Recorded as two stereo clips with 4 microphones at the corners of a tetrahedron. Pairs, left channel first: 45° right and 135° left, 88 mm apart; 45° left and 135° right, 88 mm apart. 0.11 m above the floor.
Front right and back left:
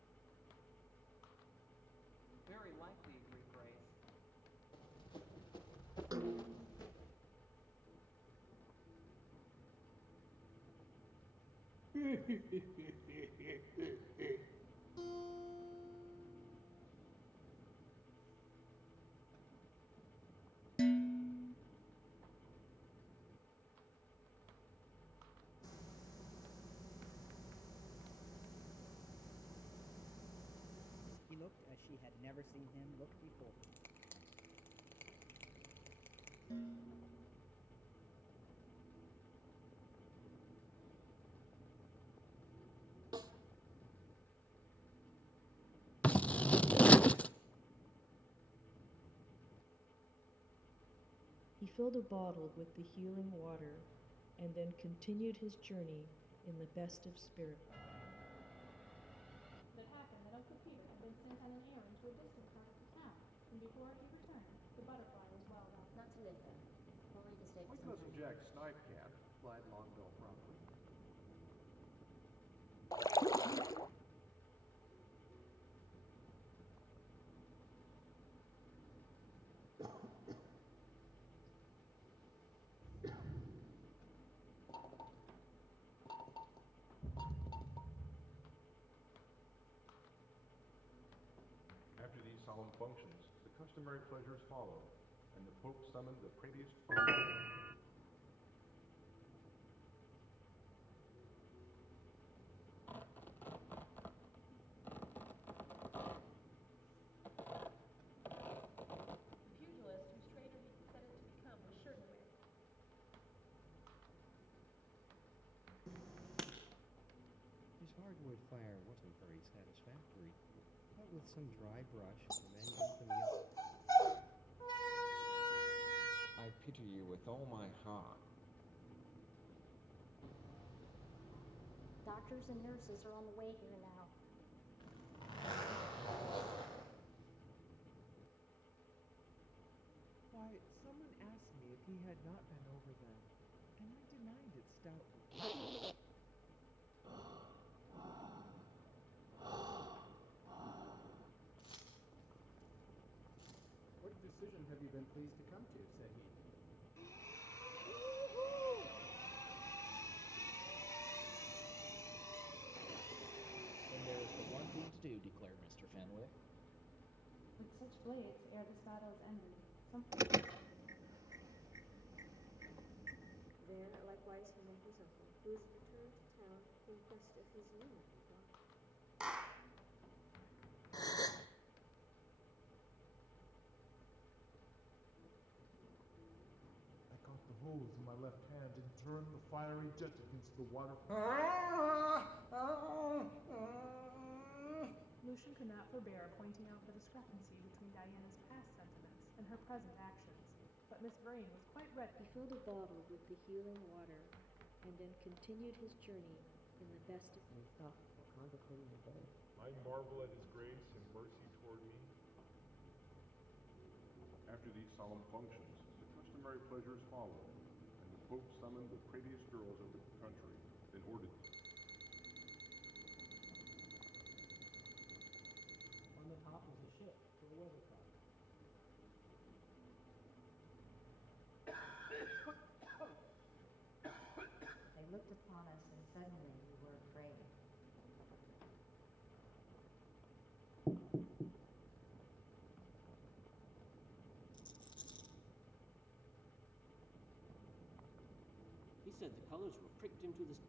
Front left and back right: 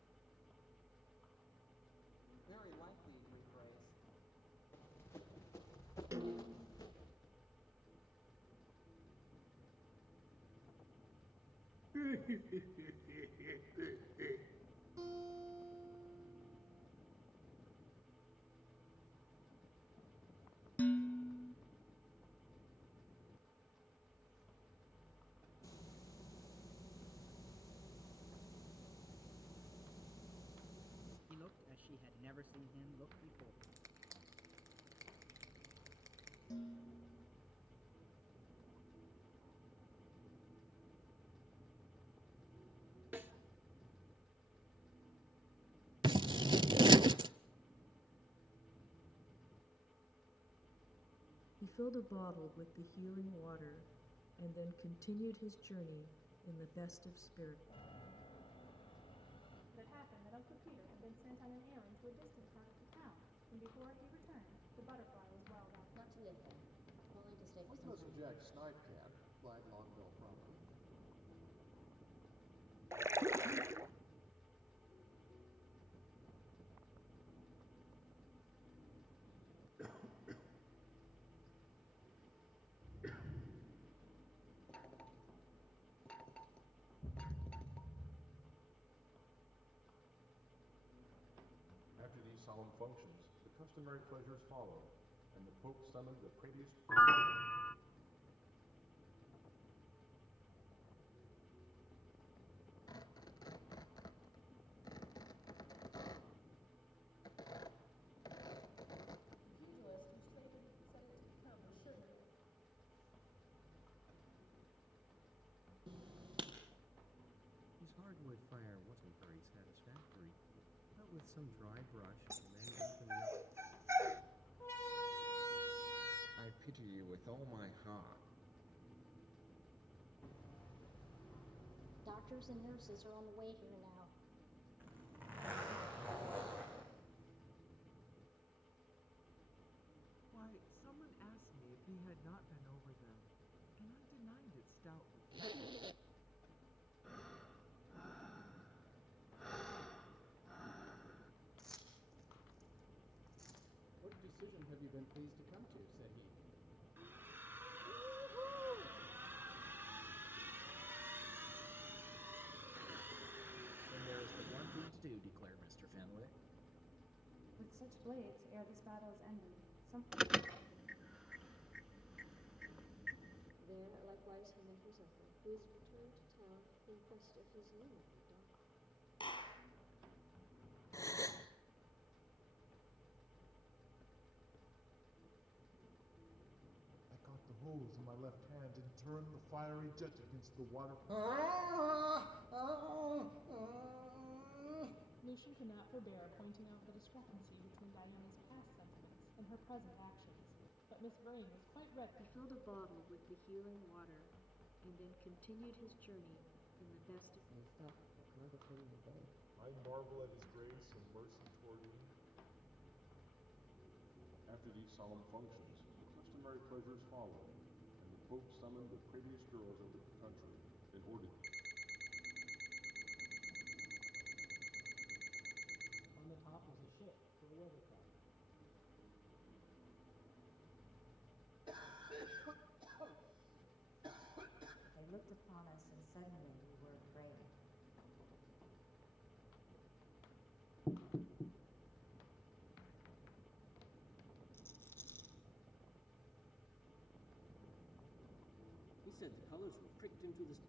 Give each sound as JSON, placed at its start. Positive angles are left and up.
{"t": 2.5, "sound": "a woman speaking", "azimuth_deg": 10, "distance_m": 6.0}
{"t": 4.7, "sound": "running footsteps", "azimuth_deg": -20, "distance_m": 7.0}
{"t": 6.1, "sound": "a snare drum", "azimuth_deg": 175, "distance_m": 3.0}
{"t": 11.9, "sound": "laughter", "azimuth_deg": -175, "distance_m": 2.5}
{"t": 15.0, "sound": "a guitar", "azimuth_deg": -85, "distance_m": 6.5}
{"t": 20.8, "sound": "dishes clattering", "azimuth_deg": 20, "distance_m": 0.8}
{"t": 25.6, "sound": "a hiss", "azimuth_deg": -5, "distance_m": 5.0}
{"t": 31.3, "sound": "a man speaking", "azimuth_deg": -75, "distance_m": 1.4}
{"t": 33.6, "sound": "a finger snap", "azimuth_deg": -100, "distance_m": 2.0}
{"t": 36.5, "sound": "dishes clattering", "azimuth_deg": 0, "distance_m": 4.5}
{"t": 43.1, "sound": "a snare drum", "azimuth_deg": 165, "distance_m": 1.5}
{"t": 46.0, "sound": "scissors", "azimuth_deg": -115, "distance_m": 0.5}
{"t": 51.6, "sound": "a woman speaking", "azimuth_deg": 35, "distance_m": 1.8}
{"t": 57.7, "sound": "a chime", "azimuth_deg": 40, "distance_m": 3.0}
{"t": 59.7, "sound": "a woman speaking", "azimuth_deg": -70, "distance_m": 7.0}
{"t": 66.0, "sound": "a woman speaking", "azimuth_deg": -100, "distance_m": 6.0}
{"t": 67.7, "sound": "a man speaking", "azimuth_deg": -145, "distance_m": 7.0}
{"t": 72.9, "sound": "a splash", "azimuth_deg": -80, "distance_m": 0.5}
{"t": 79.8, "sound": "a cough", "azimuth_deg": 160, "distance_m": 1.7}
{"t": 84.7, "sound": "knocking", "azimuth_deg": -30, "distance_m": 1.3}
{"t": 87.0, "sound": "a thud", "azimuth_deg": -5, "distance_m": 6.0}
{"t": 92.0, "sound": "a man speaking", "azimuth_deg": -115, "distance_m": 6.0}
{"t": 96.9, "sound": "a piano", "azimuth_deg": 95, "distance_m": 0.6}
{"t": 102.9, "sound": "tearing paper", "azimuth_deg": 20, "distance_m": 1.1}
{"t": 109.5, "sound": "a woman speaking", "azimuth_deg": 25, "distance_m": 8.0}
{"t": 115.9, "sound": "writing", "azimuth_deg": -130, "distance_m": 3.5}
{"t": 117.8, "sound": "a man speaking", "azimuth_deg": -120, "distance_m": 1.7}
{"t": 122.3, "sound": "a dog barking", "azimuth_deg": -85, "distance_m": 0.8}
{"t": 124.6, "sound": "a siren", "azimuth_deg": -15, "distance_m": 4.5}
{"t": 126.4, "sound": "a man speaking", "azimuth_deg": -120, "distance_m": 2.0}
{"t": 130.2, "sound": "hammering", "azimuth_deg": -25, "distance_m": 8.5}
{"t": 132.1, "sound": "a woman speaking", "azimuth_deg": -105, "distance_m": 4.0}
{"t": 134.8, "sound": "a zipper", "azimuth_deg": -65, "distance_m": 10.0}
{"t": 140.3, "sound": "a woman speaking", "azimuth_deg": 5, "distance_m": 1.5}
{"t": 145.3, "sound": "a zipper", "azimuth_deg": -135, "distance_m": 0.6}
{"t": 147.0, "sound": "breathing", "azimuth_deg": 130, "distance_m": 0.8}
{"t": 151.6, "sound": "keys jangling", "azimuth_deg": -40, "distance_m": 4.5}
{"t": 154.0, "sound": "a man speaking", "azimuth_deg": -105, "distance_m": 3.5}
{"t": 157.0, "sound": "a splash", "azimuth_deg": -80, "distance_m": 0.9}
{"t": 163.9, "sound": "a man speaking", "azimuth_deg": -115, "distance_m": 2.5}
{"t": 167.6, "sound": "a woman speaking", "azimuth_deg": -80, "distance_m": 6.5}
{"t": 170.1, "sound": "an alarm", "azimuth_deg": 145, "distance_m": 1.2}
{"t": 173.6, "sound": "a woman speaking", "azimuth_deg": -165, "distance_m": 3.5}
{"t": 179.2, "sound": "a clap", "azimuth_deg": 55, "distance_m": 2.5}
{"t": 180.9, "sound": "a gasp", "azimuth_deg": -5, "distance_m": 1.1}
{"t": 187.1, "sound": "a man speaking", "azimuth_deg": -90, "distance_m": 5.5}
{"t": 191.1, "sound": "crying", "azimuth_deg": -120, "distance_m": 3.0}
{"t": 195.2, "sound": "a woman speaking", "azimuth_deg": 5, "distance_m": 5.0}
{"t": 202.2, "sound": "a woman speaking", "azimuth_deg": 90, "distance_m": 1.8}
{"t": 207.5, "sound": "a man speaking", "azimuth_deg": -105, "distance_m": 3.0}
{"t": 209.6, "sound": "a man speaking", "azimuth_deg": -155, "distance_m": 7.5}
{"t": 214.5, "sound": "a man speaking", "azimuth_deg": -150, "distance_m": 5.0}
{"t": 221.4, "sound": "an alarm clock", "azimuth_deg": 140, "distance_m": 1.2}
{"t": 226.2, "sound": "a man speaking", "azimuth_deg": -15, "distance_m": 5.5}
{"t": 231.7, "sound": "a cough", "azimuth_deg": -115, "distance_m": 5.5}
{"t": 234.8, "sound": "a woman speaking", "azimuth_deg": -5, "distance_m": 9.0}
{"t": 240.9, "sound": "knocking", "azimuth_deg": 25, "distance_m": 0.8}
{"t": 244.5, "sound": "a rattle", "azimuth_deg": -20, "distance_m": 1.2}
{"t": 249.1, "sound": "a man speaking", "azimuth_deg": 50, "distance_m": 1.9}